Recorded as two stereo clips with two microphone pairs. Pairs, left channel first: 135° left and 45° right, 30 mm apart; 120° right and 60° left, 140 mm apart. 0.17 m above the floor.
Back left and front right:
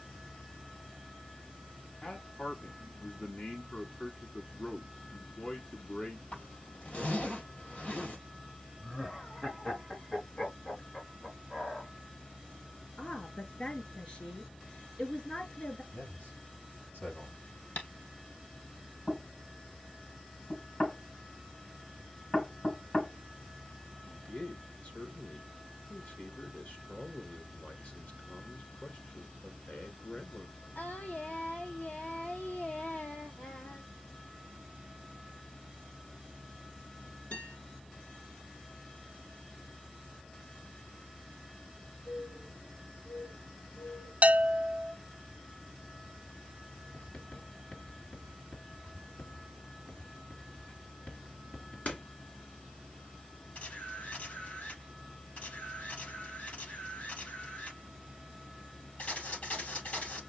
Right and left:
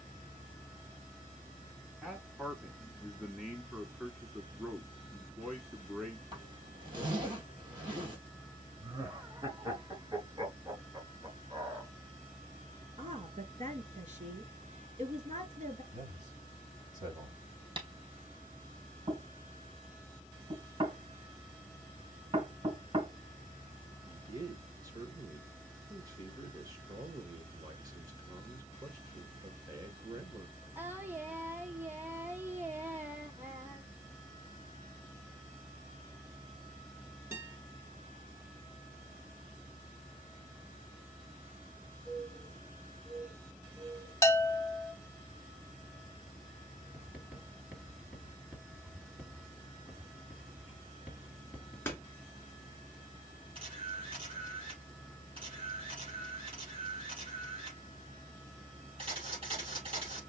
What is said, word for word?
Pat Hartman is the name for a purchase of ropes employed to break Ah, but then, says she, it was not to their benefit. Yes, says I. Yea, certainly. It favored as strongly with license comes question of bad grammar. Oh yeah, yeah, yeah.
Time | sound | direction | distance
2.0 | a man speaking | 145° left | 1.3 m
6.3 | a zipper | 115° left | 3.5 m
8.8 | laughter | 110° left | 1.5 m
13.0 | a woman speaking | 90° left | 2 m
15.9 | a man speaking | 120° left | 4.5 m
17.8 | tapping | 115° left | 1.1 m
19.1 | knocking | 95° left | 1.6 m
24.1 | a man speaking | 120° left | 2.0 m
30.8 | singing | 135° left | 1.0 m
37.3 | a guitar | 130° left | 3 m
42.1 | a bird | 110° left | 4.5 m
44.2 | a bell | 50° right | 0.5 m
46.9 | writing | 140° left | 3 m
51.9 | a door slam | 170° left | 1.6 m
53.5 | a camera shutter | 110° left | 4.5 m